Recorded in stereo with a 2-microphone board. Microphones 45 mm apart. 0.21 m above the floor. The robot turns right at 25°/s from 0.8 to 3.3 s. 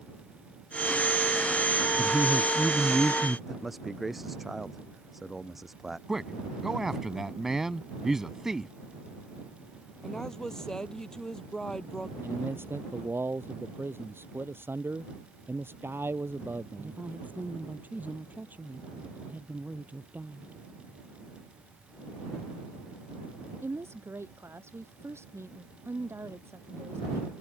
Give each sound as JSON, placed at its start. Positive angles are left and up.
{"t": 2.0, "sound": "a man speaking", "azimuth_deg": 150}
{"t": 3.5, "sound": "a man speaking", "side_deg": -5}
{"t": 6.1, "sound": "a man speaking", "side_deg": -10}
{"t": 10.0, "sound": "a woman speaking", "side_deg": 15}
{"t": 12.2, "sound": "a man speaking", "side_deg": -60}
{"t": 16.8, "sound": "a woman speaking", "side_deg": -40}
{"t": 23.6, "sound": "a woman speaking", "side_deg": -80}